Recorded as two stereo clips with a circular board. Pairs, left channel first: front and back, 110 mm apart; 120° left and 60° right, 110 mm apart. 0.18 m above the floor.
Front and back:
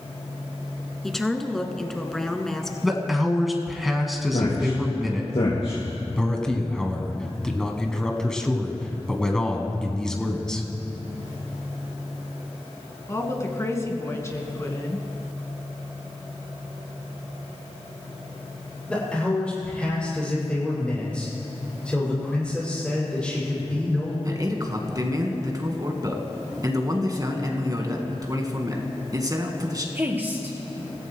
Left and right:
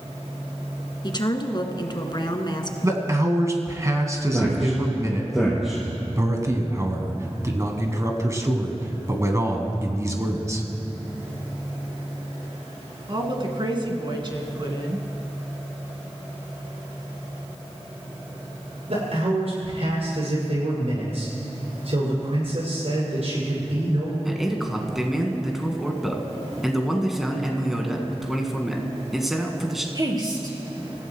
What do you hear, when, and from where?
1.0 s a woman speaking: 85° left, 1.6 m
2.8 s a man speaking: 90° right, 1.9 m
4.3 s a man speaking: 25° left, 4 m
6.2 s a man speaking: 80° right, 1.6 m
13.1 s a woman speaking: 55° right, 2 m
18.9 s a man speaking: 80° right, 7.5 m
24.2 s a man speaking: 145° right, 2 m
29.9 s a woman speaking: 110° right, 3.5 m